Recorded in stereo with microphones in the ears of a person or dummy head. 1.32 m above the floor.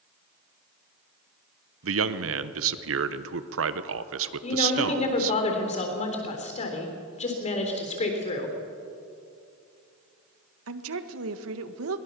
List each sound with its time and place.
1.8 s a man speaking: 70° right (ahead or behind), 1.2 m
4.4 s a woman speaking: 35° left (ahead or behind), 4 m
10.7 s a woman speaking: 80° right, 1.6 m